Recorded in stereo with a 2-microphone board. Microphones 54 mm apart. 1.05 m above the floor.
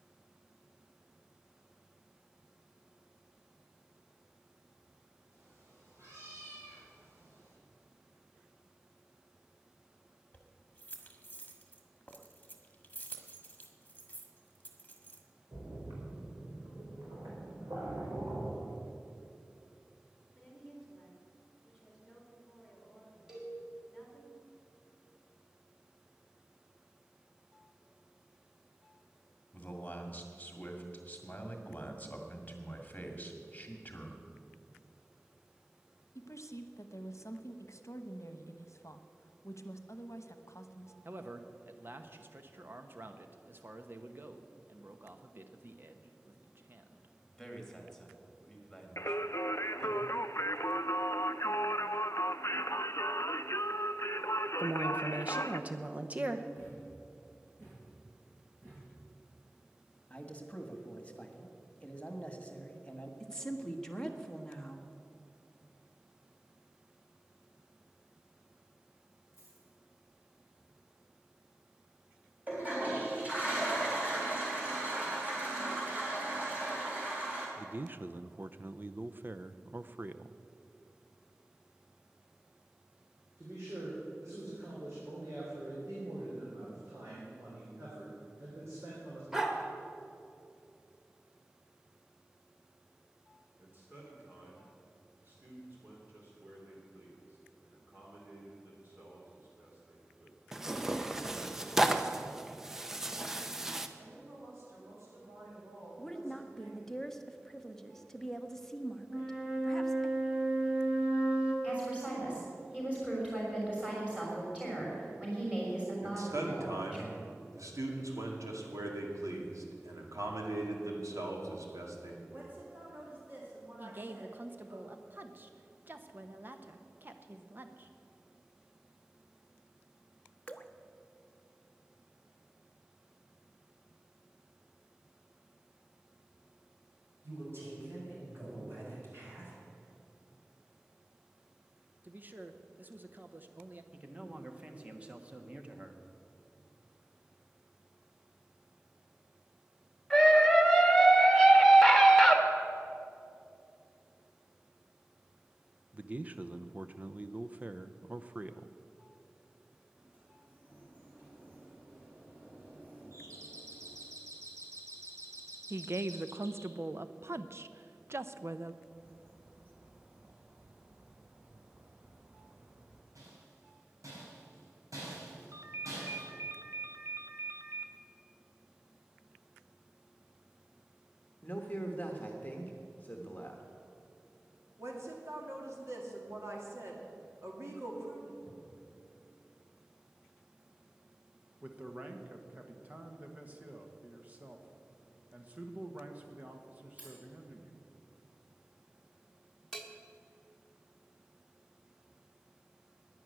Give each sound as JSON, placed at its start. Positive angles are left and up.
{"t": 5.3, "sound": "a cat meowing", "side_deg": -65, "distance_m": 6.0}
{"t": 10.3, "sound": "keys jangling", "side_deg": 25, "distance_m": 1.4}
{"t": 15.5, "sound": "a splash", "side_deg": -75, "distance_m": 4.5}
{"t": 20.4, "sound": "a woman speaking", "side_deg": -5, "distance_m": 4.0}
{"t": 23.3, "sound": "a cowbell", "side_deg": -15, "distance_m": 4.5}
{"t": 29.5, "sound": "a man speaking", "side_deg": 30, "distance_m": 2.0}
{"t": 36.1, "sound": "a woman speaking", "side_deg": 65, "distance_m": 0.9}
{"t": 41.0, "sound": "a man speaking", "side_deg": -40, "distance_m": 1.0}
{"t": 47.3, "sound": "a man speaking", "side_deg": 5, "distance_m": 2.5}
{"t": 49.0, "sound": "singing", "side_deg": 60, "distance_m": 0.5}
{"t": 54.6, "sound": "a woman speaking", "side_deg": -25, "distance_m": 0.9}
{"t": 56.5, "sound": "a thud", "side_deg": -50, "distance_m": 6.5}
{"t": 60.1, "sound": "a man speaking", "side_deg": 25, "distance_m": 1.6}
{"t": 63.2, "sound": "a woman speaking", "side_deg": 15, "distance_m": 1.1}
{"t": 69.3, "sound": "a dropped coin", "side_deg": -50, "distance_m": 4.5}
{"t": 72.5, "sound": "a toilet flushing", "side_deg": -30, "distance_m": 4.0}
{"t": 77.6, "sound": "a man speaking", "side_deg": -35, "distance_m": 0.5}
{"t": 83.4, "sound": "a man speaking", "side_deg": -60, "distance_m": 3.5}
{"t": 89.3, "sound": "a dog barking", "side_deg": -10, "distance_m": 1.6}
{"t": 93.6, "sound": "a man speaking", "side_deg": -40, "distance_m": 2.5}
{"t": 100.5, "sound": "tearing paper", "side_deg": -5, "distance_m": 0.8}
{"t": 104.0, "sound": "a woman speaking", "side_deg": -55, "distance_m": 5.5}
{"t": 106.0, "sound": "a woman speaking", "side_deg": 10, "distance_m": 1.0}
{"t": 109.1, "sound": "a flute", "side_deg": -25, "distance_m": 2.5}
{"t": 111.6, "sound": "a woman speaking", "side_deg": -20, "distance_m": 6.0}
{"t": 116.0, "sound": "a man speaking", "side_deg": -75, "distance_m": 2.5}
{"t": 122.3, "sound": "a woman speaking", "side_deg": -35, "distance_m": 3.0}
{"t": 123.8, "sound": "a woman speaking", "side_deg": -35, "distance_m": 1.0}
{"t": 130.5, "sound": "dripping", "side_deg": 20, "distance_m": 0.7}
{"t": 137.2, "sound": "a man speaking", "side_deg": -50, "distance_m": 6.0}
{"t": 142.0, "sound": "a man speaking", "side_deg": -35, "distance_m": 0.9}
{"t": 143.9, "sound": "a man speaking", "side_deg": -25, "distance_m": 1.3}
{"t": 150.1, "sound": "a scream", "side_deg": 0, "distance_m": 1.9}
{"t": 155.9, "sound": "a man speaking", "side_deg": -25, "distance_m": 0.6}
{"t": 160.0, "sound": "a sliding door", "side_deg": -30, "distance_m": 5.5}
{"t": 163.1, "sound": "a doorbell", "side_deg": -65, "distance_m": 2.0}
{"t": 165.7, "sound": "a woman speaking", "side_deg": -50, "distance_m": 0.6}
{"t": 168.8, "sound": "a bird", "side_deg": -40, "distance_m": 2.0}
{"t": 173.2, "sound": "a rattle", "side_deg": -85, "distance_m": 5.5}
{"t": 175.5, "sound": "a ringtone", "side_deg": -55, "distance_m": 1.0}
{"t": 181.4, "sound": "a man speaking", "side_deg": 30, "distance_m": 1.2}
{"t": 184.8, "sound": "a woman speaking", "side_deg": -60, "distance_m": 2.5}
{"t": 188.5, "sound": "a cupboard door", "side_deg": -5, "distance_m": 3.0}
{"t": 191.6, "sound": "a man speaking", "side_deg": -30, "distance_m": 1.4}
{"t": 197.0, "sound": "cutlery clinking", "side_deg": -25, "distance_m": 5.5}
{"t": 199.7, "sound": "a bell", "side_deg": 10, "distance_m": 1.3}